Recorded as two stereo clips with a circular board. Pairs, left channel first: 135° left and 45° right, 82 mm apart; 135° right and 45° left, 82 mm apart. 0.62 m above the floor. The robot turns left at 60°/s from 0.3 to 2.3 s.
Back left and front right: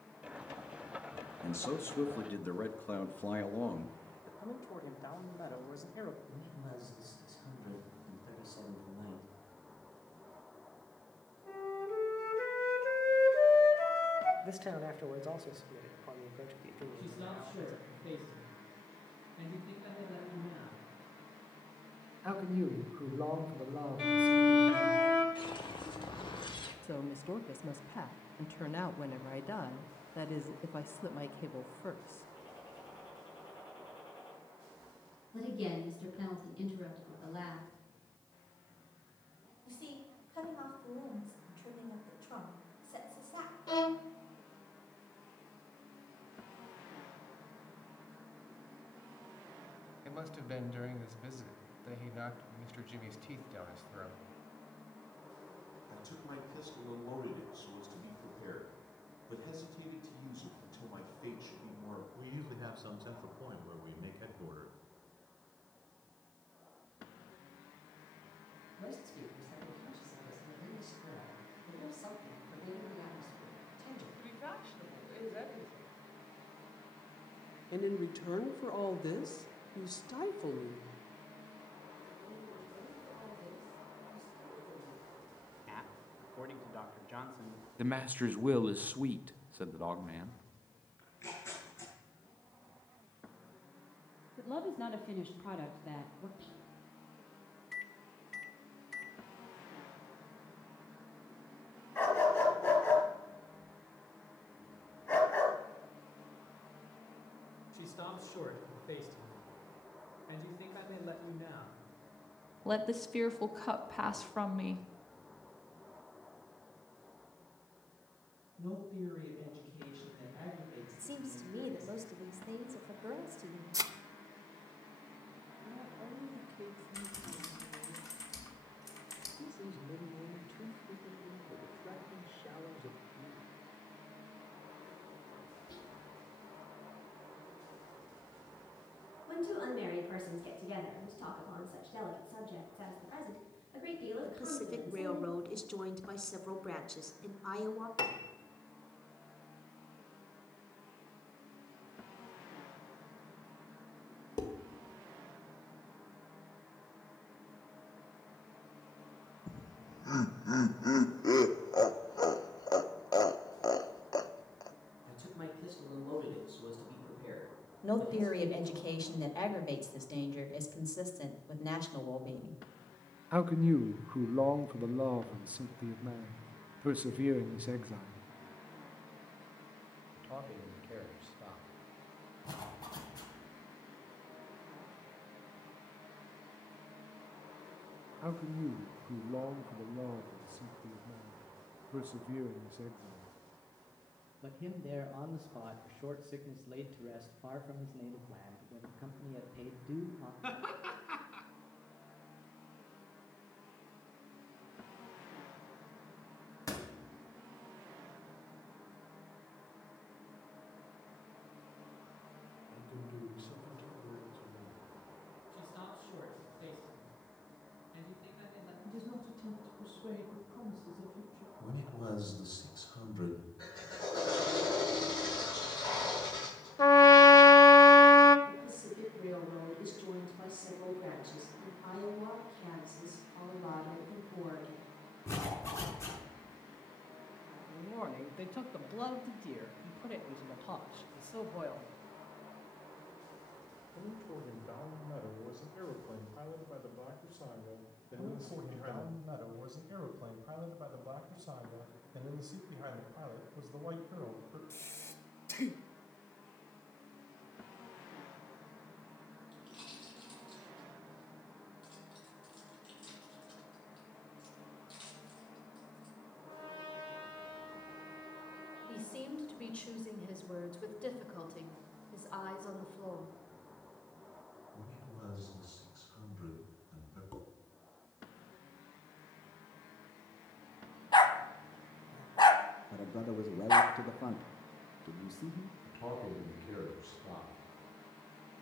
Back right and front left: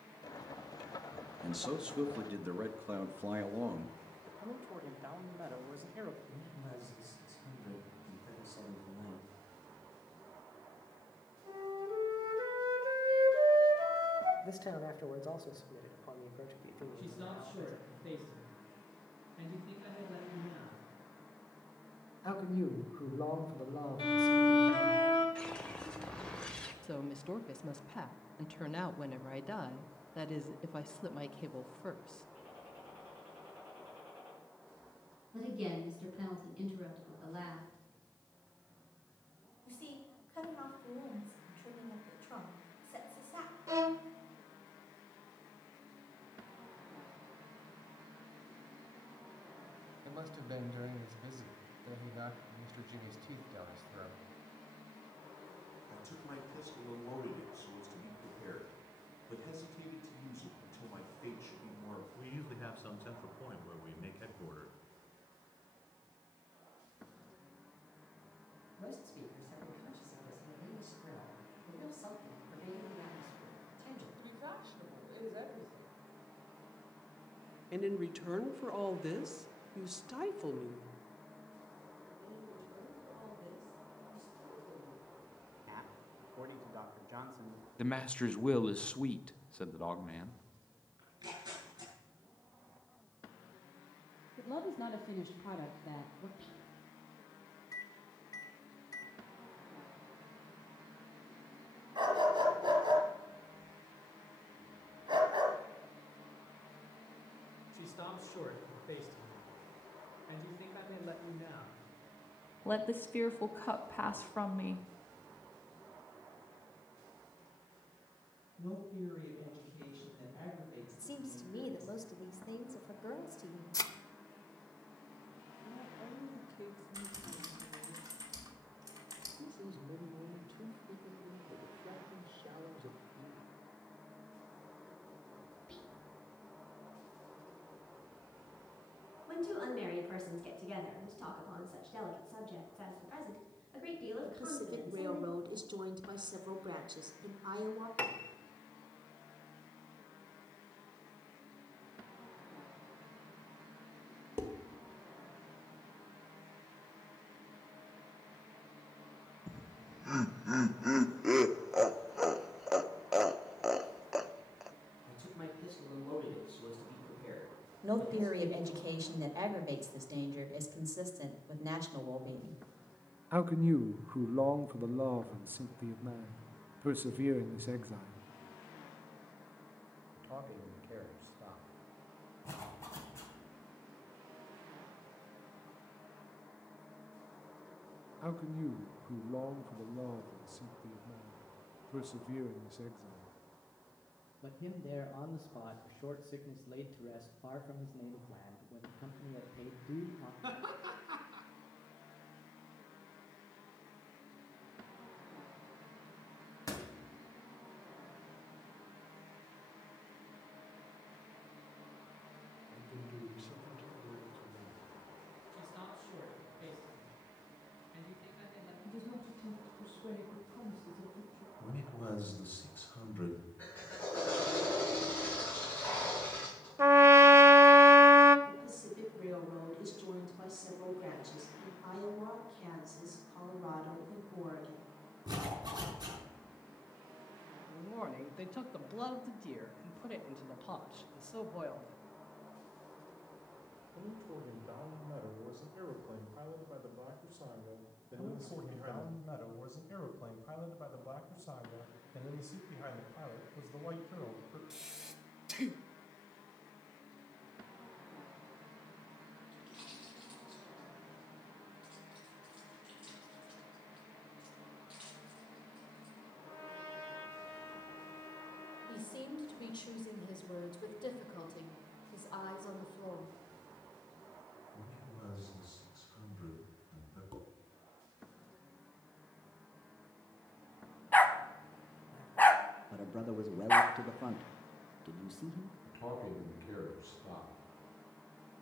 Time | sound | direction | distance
1.4 | a man speaking | 140° left | 0.9 m
4.4 | a man speaking | 110° left | 1.4 m
6.3 | a man speaking | 170° left | 4 m
11.5 | a flute | 75° left | 2.5 m
14.4 | a man speaking | 125° right | 1.5 m
16.9 | a man speaking | 135° left | 7 m
22.2 | a man speaking | 115° right | 2.0 m
24.0 | a violin | 130° right | 3 m
25.4 | a whoosh | 150° left | 1.4 m
26.8 | a woman speaking | 155° left | 0.7 m
32.3 | a gunshot | 120° left | 6 m
35.3 | a woman speaking | 125° left | 7 m
39.6 | a woman speaking | 160° left | 4 m
43.7 | a violin | 100° left | 0.7 m
50.0 | a man speaking | 45° left | 1.4 m
55.9 | a man speaking | 170° left | 3.5 m
62.1 | a man speaking | 70° right | 2.5 m
68.8 | a man speaking | 165° left | 5 m
74.2 | a woman speaking | 65° left | 2.0 m
77.7 | a woman speaking | 130° left | 1.0 m
82.2 | a woman speaking | 100° left | 7 m
85.7 | a man speaking | 60° left | 1.6 m
87.8 | a man speaking | 75° right | 0.6 m
91.0 | tearing paper | 85° left | 7.5 m
94.4 | a woman speaking | 155° right | 1.1 m
96.4 | whispering | 145° left | 3 m
97.7 | a microwave | 135° right | 0.7 m
102.0 | a dog barking | 75° left | 3 m
107.7 | a man speaking | straight behind | 2 m
112.7 | a woman speaking | 140° right | 1.2 m
118.6 | a woman speaking | 175° right | 6 m
120.9 | a woman speaking | 95° right | 1.6 m
123.7 | a thud | 90° right | 0.7 m
125.6 | a woman speaking | 95° right | 2.0 m
126.9 | typing on a keyboard | 90° left | 2.5 m
129.4 | a man speaking | 75° left | 1.6 m
135.7 | whispering | 150° left | 1.9 m
139.3 | a woman speaking | 145° left | 5 m
144.2 | a woman speaking | 55° left | 1.9 m
148.0 | a piano | 155° left | 1.3 m
154.4 | dishes clattering | 105° left | 1.6 m
159.5 | laughter | 130° left | 0.8 m
165.1 | a man speaking | 155° left | 6 m
167.8 | a woman speaking | 95° left | 2.0 m
173.3 | a man speaking | 10° left | 0.6 m
180.2 | a man speaking | 25° left | 1.4 m
182.4 | a zipper | 170° left | 3 m
188.2 | a man speaking | 40° right | 0.6 m
194.4 | a man speaking | 120° right | 1.2 m
200.4 | laughter | 60° left | 2 m
206.7 | a door slam | straight behind | 3 m
212.7 | a man speaking | 135° left | 2.5 m
215.5 | a man speaking | 140° left | 5 m
218.8 | a woman speaking | 160° left | 5.5 m
221.6 | a man speaking | 160° left | 3 m
223.6 | a drill | 160° left | 6.5 m
226.8 | a trumpet | 100° left | 0.6 m
228.5 | a woman speaking | 135° left | 6.5 m
235.3 | a zipper | 85° left | 8 m
237.7 | a man speaking | 170° left | 1.0 m
243.9 | a man speaking | 100° left | 1.7 m
248.2 | a man speaking | 80° right | 2 m
254.7 | breathing | 125° left | 1.0 m
259.5 | a pop | 125° left | 7.5 m
266.5 | a trumpet | 160° left | 4 m
268.9 | a woman speaking | 150° right | 2.5 m
274.7 | a man speaking | 175° right | 6.5 m
277.3 | dishes clattering | 70° left | 2.5 m
281.1 | a dog barking | 160° left | 1.1 m
282.9 | a man speaking | 130° left | 0.8 m
285.9 | a man speaking | straight behind | 4.5 m